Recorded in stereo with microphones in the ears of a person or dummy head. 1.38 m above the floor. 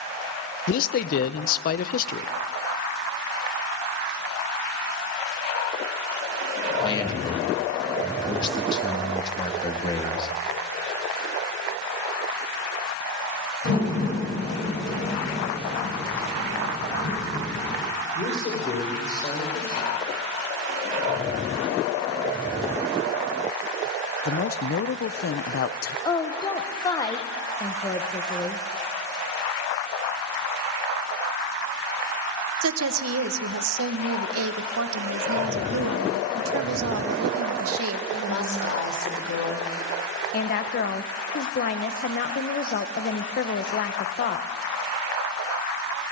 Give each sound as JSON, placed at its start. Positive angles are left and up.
{"t": 0.7, "sound": "a man speaking", "side_deg": 50, "distance_m": 0.7}
{"t": 6.8, "sound": "a man speaking", "side_deg": 25, "distance_m": 2.0}
{"t": 13.6, "sound": "a door slam", "side_deg": 85, "distance_m": 7.5}
{"t": 18.1, "sound": "a man speaking", "side_deg": 35, "distance_m": 4.5}
{"t": 24.2, "sound": "a man speaking", "side_deg": 50, "distance_m": 0.6}
{"t": 26.1, "sound": "a woman speaking", "side_deg": 20, "distance_m": 1.3}
{"t": 32.6, "sound": "a woman speaking", "side_deg": -85, "distance_m": 1.3}
{"t": 38.1, "sound": "a woman speaking", "side_deg": 70, "distance_m": 4.0}
{"t": 40.3, "sound": "a woman speaking", "side_deg": 50, "distance_m": 0.9}